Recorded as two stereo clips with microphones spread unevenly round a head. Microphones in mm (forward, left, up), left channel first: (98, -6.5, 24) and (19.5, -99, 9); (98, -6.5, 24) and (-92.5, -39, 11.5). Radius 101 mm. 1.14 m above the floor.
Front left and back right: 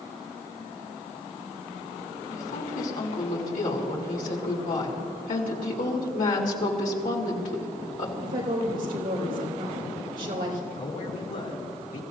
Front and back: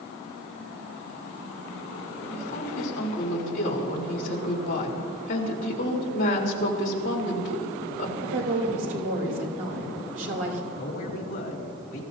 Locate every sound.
2.3 s a woman speaking: 60° left, 4 m
8.2 s a woman speaking: 160° right, 3.5 m
10.8 s a man speaking: 60° left, 5 m